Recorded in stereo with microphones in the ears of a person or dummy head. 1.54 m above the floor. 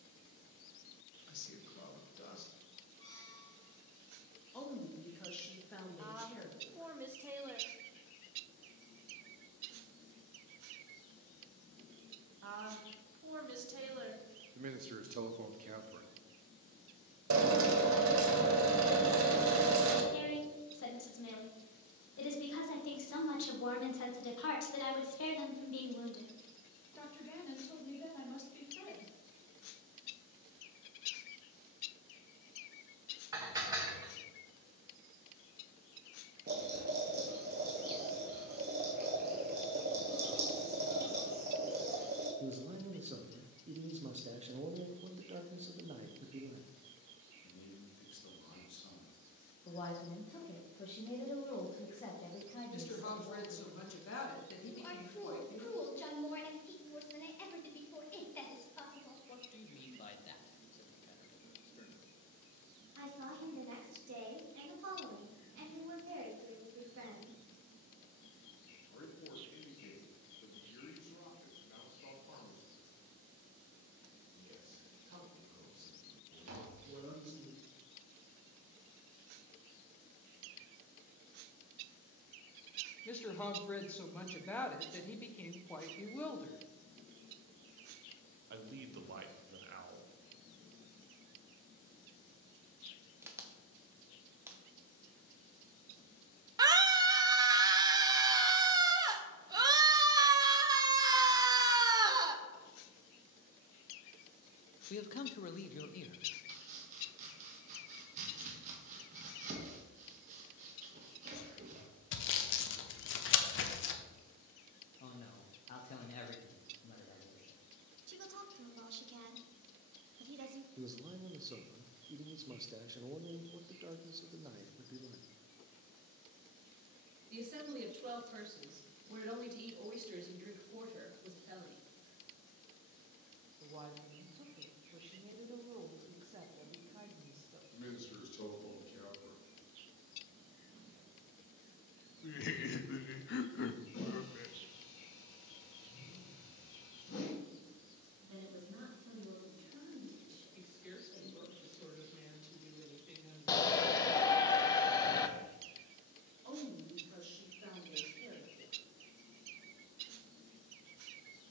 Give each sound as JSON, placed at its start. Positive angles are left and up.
{"t": 1.3, "sound": "a man speaking", "side_deg": 70, "distance_m": 1.1}
{"t": 3.0, "sound": "a squeak", "side_deg": 25, "distance_m": 1.2}
{"t": 4.5, "sound": "a woman speaking", "side_deg": 5, "distance_m": 2.5}
{"t": 6.0, "sound": "a woman speaking", "side_deg": -10, "distance_m": 0.9}
{"t": 12.4, "sound": "a woman speaking", "side_deg": -70, "distance_m": 1.3}
{"t": 14.6, "sound": "a man speaking", "side_deg": -45, "distance_m": 0.6}
{"t": 17.3, "sound": "a drill", "side_deg": -70, "distance_m": 1.1}
{"t": 20.1, "sound": "a woman speaking", "side_deg": 75, "distance_m": 1.6}
{"t": 26.9, "sound": "a woman speaking", "side_deg": 10, "distance_m": 2.0}
{"t": 33.3, "sound": "dishes clattering", "side_deg": -20, "distance_m": 1.2}
{"t": 36.5, "sound": "boiling", "side_deg": -45, "distance_m": 1.2}
{"t": 42.4, "sound": "a man speaking", "side_deg": -30, "distance_m": 0.8}
{"t": 47.4, "sound": "a man speaking", "side_deg": 60, "distance_m": 1.6}
{"t": 49.6, "sound": "a woman speaking", "side_deg": 30, "distance_m": 1.2}
{"t": 52.7, "sound": "a woman speaking", "side_deg": 75, "distance_m": 1.7}
{"t": 54.7, "sound": "a woman speaking", "side_deg": 10, "distance_m": 1.5}
{"t": 59.3, "sound": "a man speaking", "side_deg": 40, "distance_m": 1.3}
{"t": 63.0, "sound": "a woman speaking", "side_deg": -85, "distance_m": 2.5}
{"t": 68.9, "sound": "a man speaking", "side_deg": 65, "distance_m": 1.5}
{"t": 74.3, "sound": "a man speaking", "side_deg": -60, "distance_m": 4.0}
{"t": 76.5, "sound": "tapping", "side_deg": -80, "distance_m": 1.6}
{"t": 83.0, "sound": "a woman speaking", "side_deg": 10, "distance_m": 0.9}
{"t": 88.5, "sound": "a man speaking", "side_deg": -55, "distance_m": 0.8}
{"t": 93.2, "sound": "a crack", "side_deg": -10, "distance_m": 1.0}
{"t": 96.6, "sound": "a scream", "side_deg": -20, "distance_m": 0.7}
{"t": 104.9, "sound": "a man speaking", "side_deg": 45, "distance_m": 0.6}
{"t": 106.5, "sound": "chopping", "side_deg": -40, "distance_m": 1.2}
{"t": 112.1, "sound": "sawing", "side_deg": 60, "distance_m": 0.7}
{"t": 115.0, "sound": "a man speaking", "side_deg": 45, "distance_m": 0.7}
{"t": 118.1, "sound": "a woman speaking", "side_deg": -60, "distance_m": 0.9}
{"t": 120.8, "sound": "a man speaking", "side_deg": -20, "distance_m": 0.6}
{"t": 127.3, "sound": "a woman speaking", "side_deg": -50, "distance_m": 1.4}
{"t": 133.6, "sound": "a woman speaking", "side_deg": -30, "distance_m": 0.8}
{"t": 137.7, "sound": "a man speaking", "side_deg": 65, "distance_m": 2.5}
{"t": 142.2, "sound": "laughter", "side_deg": 60, "distance_m": 0.6}
{"t": 143.9, "sound": "a whoosh", "side_deg": 70, "distance_m": 3.0}
{"t": 148.2, "sound": "a woman speaking", "side_deg": -75, "distance_m": 3.0}
{"t": 150.5, "sound": "a woman speaking", "side_deg": -5, "distance_m": 3.0}
{"t": 153.5, "sound": "a shout", "side_deg": 20, "distance_m": 0.6}
{"t": 156.4, "sound": "a woman speaking", "side_deg": -65, "distance_m": 4.0}